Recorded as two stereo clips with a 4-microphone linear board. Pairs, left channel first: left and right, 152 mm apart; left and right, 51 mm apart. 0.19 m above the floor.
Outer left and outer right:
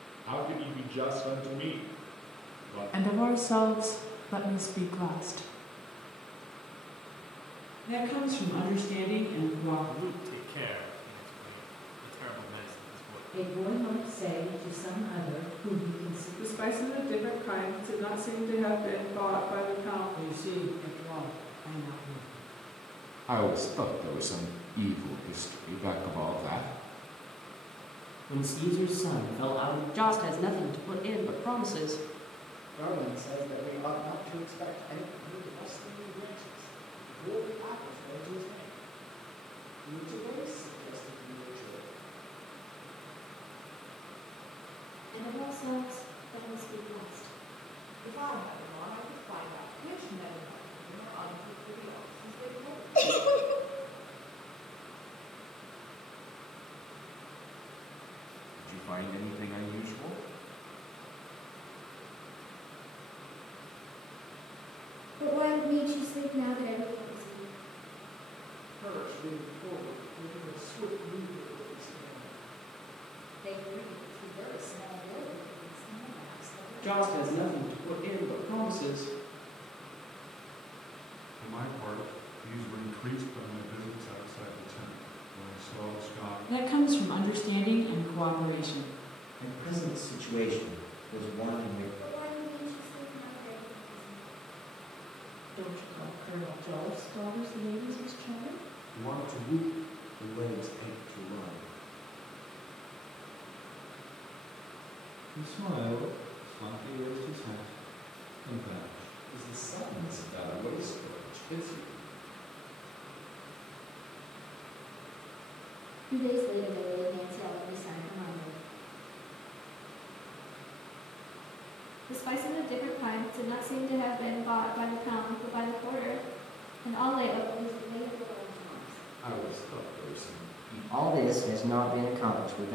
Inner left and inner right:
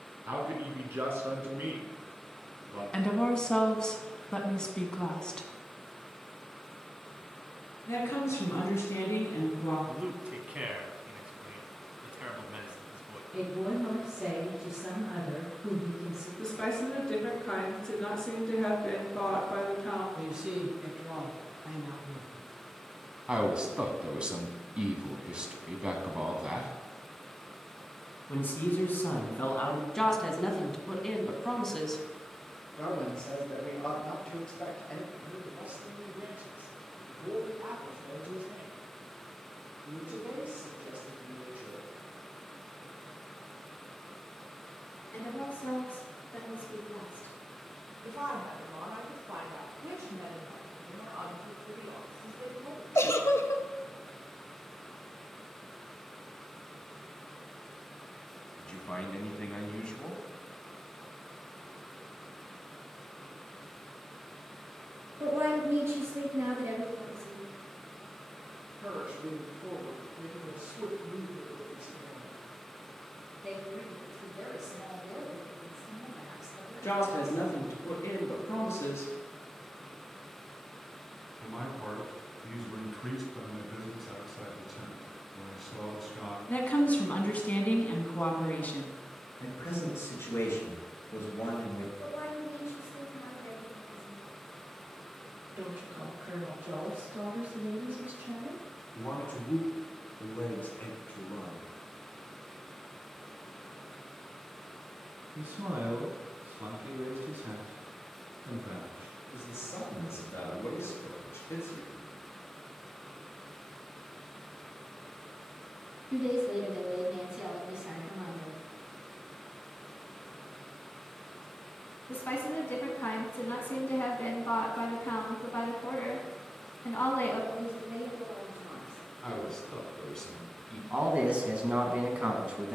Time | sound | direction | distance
0.3 | a man speaking | 50° right (ahead or behind) | 1.9 m
2.9 | a woman speaking | 15° left (ahead or behind) | 1.2 m
7.9 | a woman speaking | 65° left (ahead or behind) | 4 m
9.9 | a man speaking | 25° right (ahead or behind) | 1.2 m
13.3 | a woman speaking | 15° right (ahead or behind) | 2.0 m
16.4 | a woman speaking | 15° left (ahead or behind) | 2.5 m
20.1 | a man speaking | 15° right (ahead or behind) | 1.1 m
23.3 | a man speaking | 20° right (ahead or behind) | 1.1 m
28.3 | a man speaking | 40° left (ahead or behind) | 1.7 m
29.9 | a woman speaking | 5° left (ahead or behind) | 1.2 m
32.8 | a man speaking | 15° left (ahead or behind) | 3 m
35.1 | a man speaking | 35° right (ahead or behind) | 1.7 m
39.8 | a woman speaking | 35° right (ahead or behind) | 1.6 m
45.1 | a woman speaking | 40° left (ahead or behind) | 3 m
48.0 | a woman speaking | 70° right (ahead or behind) | 4 m
53.0 | a giggle | 65° left (ahead or behind) | 0.6 m
58.6 | a man speaking | 20° left (ahead or behind) | 1.1 m
65.2 | a woman speaking | 55° right (ahead or behind) | 2.5 m
68.8 | a woman speaking | 25° right (ahead or behind) | 3 m
73.4 | a woman speaking | 5° right (ahead or behind) | 4 m
76.8 | a woman speaking | 65° left (ahead or behind) | 2.5 m
81.4 | a man speaking | centre (ahead or behind) | 1.9 m
86.5 | a woman speaking | 35° left (ahead or behind) | 1.5 m
89.4 | a man speaking | 60° left (ahead or behind) | 3 m
92.0 | a woman speaking | 60° left (ahead or behind) | 3 m
95.6 | a woman speaking | 40° right (ahead or behind) | 3 m
99.0 | a man speaking | 40° left (ahead or behind) | 2 m
105.3 | a man speaking | 45° right (ahead or behind) | 1.5 m
109.3 | a man speaking | 60° left (ahead or behind) | 3.5 m
116.1 | a woman speaking | 15° right (ahead or behind) | 1.7 m
122.1 | a woman speaking | 45° left (ahead or behind) | 1.7 m
127.5 | a woman speaking | 50° right (ahead or behind) | 2.5 m
129.2 | a man speaking | 10° left (ahead or behind) | 1.6 m
130.9 | a man speaking | 30° right (ahead or behind) | 1.3 m